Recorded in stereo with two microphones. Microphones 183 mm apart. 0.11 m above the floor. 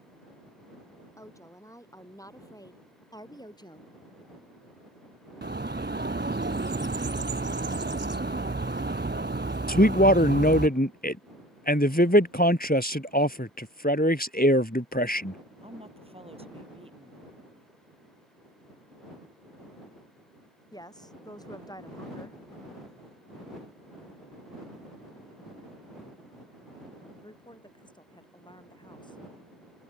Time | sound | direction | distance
1.2 | a woman speaking | 15° left (ahead or behind) | ?
5.4 | a bird | 70° right (ahead or behind) | ?
9.7 | a man speaking | 55° left (ahead or behind) | ?
15.6 | a woman speaking | 30° right (ahead or behind) | ?
20.7 | a woman speaking | 20° left (ahead or behind) | ?
27.2 | a woman speaking | 25° left (ahead or behind) | ?